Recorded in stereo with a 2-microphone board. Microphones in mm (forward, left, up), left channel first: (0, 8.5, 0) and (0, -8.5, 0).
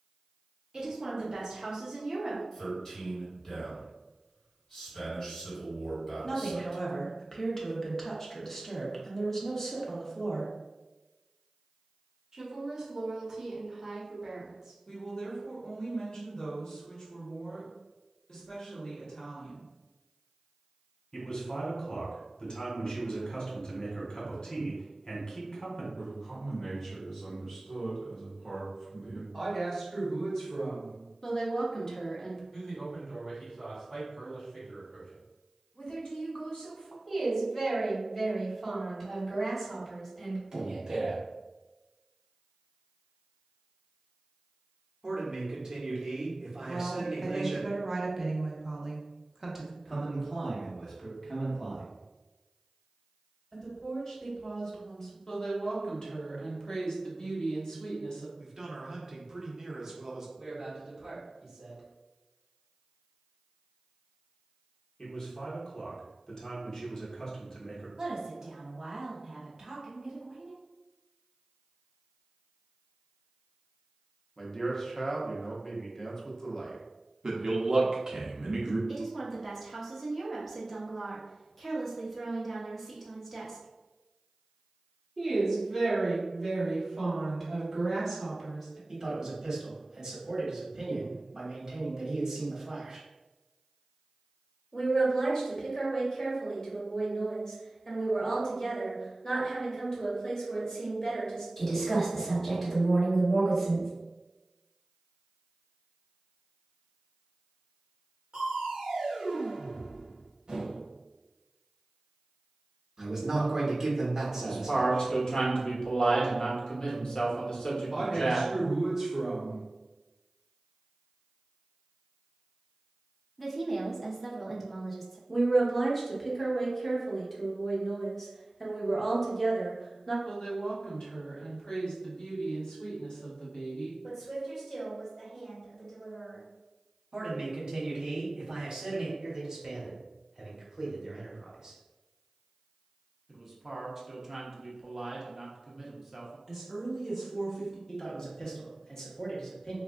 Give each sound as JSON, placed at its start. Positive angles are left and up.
{"t": 0.7, "sound": "a woman speaking", "side_deg": -35, "distance_m": 1.0}
{"t": 2.5, "sound": "a man speaking", "side_deg": 20, "distance_m": 1.8}
{"t": 6.2, "sound": "a woman speaking", "side_deg": 20, "distance_m": 0.8}
{"t": 12.3, "sound": "a woman speaking", "side_deg": -35, "distance_m": 1.0}
{"t": 14.9, "sound": "a woman speaking", "side_deg": 40, "distance_m": 1.1}
{"t": 21.1, "sound": "a man speaking", "side_deg": 35, "distance_m": 1.5}
{"t": 26.0, "sound": "a man speaking", "side_deg": 35, "distance_m": 1.2}
{"t": 29.3, "sound": "a woman speaking", "side_deg": 20, "distance_m": 1.8}
{"t": 31.2, "sound": "a woman speaking", "side_deg": 30, "distance_m": 0.7}
{"t": 32.5, "sound": "a man speaking", "side_deg": 10, "distance_m": 1.8}
{"t": 35.7, "sound": "a woman speaking", "side_deg": 45, "distance_m": 1.2}
{"t": 37.1, "sound": "a woman speaking", "side_deg": 20, "distance_m": 1.8}
{"t": 40.5, "sound": "a man speaking", "side_deg": -40, "distance_m": 1.2}
{"t": 45.0, "sound": "a man speaking", "side_deg": -35, "distance_m": 0.9}
{"t": 46.7, "sound": "a woman speaking", "side_deg": -20, "distance_m": 0.8}
{"t": 49.9, "sound": "a man speaking", "side_deg": 10, "distance_m": 1.3}
{"t": 53.5, "sound": "a woman speaking", "side_deg": 25, "distance_m": 1.6}
{"t": 55.3, "sound": "a woman speaking", "side_deg": 30, "distance_m": 1.0}
{"t": 58.4, "sound": "a man speaking", "side_deg": -25, "distance_m": 0.9}
{"t": 60.4, "sound": "a man speaking", "side_deg": -30, "distance_m": 1.3}
{"t": 65.0, "sound": "a man speaking", "side_deg": 30, "distance_m": 1.1}
{"t": 68.0, "sound": "a woman speaking", "side_deg": -40, "distance_m": 1.3}
{"t": 74.4, "sound": "a man speaking", "side_deg": 25, "distance_m": 0.7}
{"t": 77.2, "sound": "a man speaking", "side_deg": -40, "distance_m": 0.8}
{"t": 78.9, "sound": "a woman speaking", "side_deg": 5, "distance_m": 1.0}
{"t": 85.2, "sound": "a woman speaking", "side_deg": 5, "distance_m": 1.8}
{"t": 88.9, "sound": "a man speaking", "side_deg": -35, "distance_m": 1.3}
{"t": 94.7, "sound": "a woman speaking", "side_deg": 35, "distance_m": 1.2}
{"t": 101.6, "sound": "a woman speaking", "side_deg": 5, "distance_m": 1.6}
{"t": 108.3, "sound": "crushing", "side_deg": -50, "distance_m": 1.0}
{"t": 113.0, "sound": "a man speaking", "side_deg": -25, "distance_m": 1.1}
{"t": 114.3, "sound": "a man speaking", "side_deg": 45, "distance_m": 1.0}
{"t": 117.9, "sound": "a woman speaking", "side_deg": -20, "distance_m": 1.2}
{"t": 123.4, "sound": "a woman speaking", "side_deg": 5, "distance_m": 0.7}
{"t": 125.3, "sound": "a woman speaking", "side_deg": 5, "distance_m": 0.9}
{"t": 130.2, "sound": "a woman speaking", "side_deg": 45, "distance_m": 1.2}
{"t": 134.0, "sound": "a woman speaking", "side_deg": 10, "distance_m": 1.7}
{"t": 137.1, "sound": "a man speaking", "side_deg": -50, "distance_m": 1.1}
{"t": 139.2, "sound": "a man speaking", "side_deg": -30, "distance_m": 1.1}
{"t": 143.3, "sound": "a man speaking", "side_deg": -20, "distance_m": 0.7}
{"t": 146.5, "sound": "a woman speaking", "side_deg": 5, "distance_m": 1.2}
{"t": 147.9, "sound": "a man speaking", "side_deg": 30, "distance_m": 0.8}